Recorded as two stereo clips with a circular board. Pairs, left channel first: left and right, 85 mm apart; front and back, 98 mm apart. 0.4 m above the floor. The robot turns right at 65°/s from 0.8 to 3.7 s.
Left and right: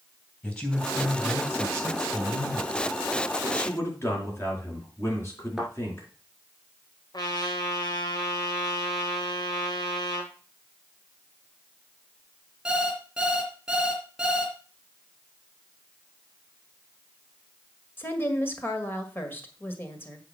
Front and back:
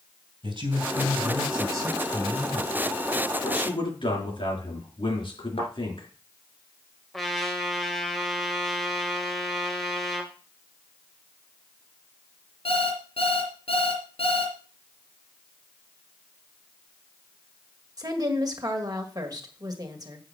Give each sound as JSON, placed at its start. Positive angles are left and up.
{"t": 0.4, "sound": "a man speaking", "azimuth_deg": 165, "distance_m": 2.5}
{"t": 3.4, "sound": "a man speaking", "azimuth_deg": 10, "distance_m": 4.5}
{"t": 5.6, "sound": "a thud", "azimuth_deg": -5, "distance_m": 3.5}
{"t": 7.1, "sound": "a trumpet", "azimuth_deg": 90, "distance_m": 1.9}
{"t": 12.7, "sound": "an alarm clock", "azimuth_deg": -10, "distance_m": 3.0}
{"t": 18.0, "sound": "a woman speaking", "azimuth_deg": 145, "distance_m": 1.8}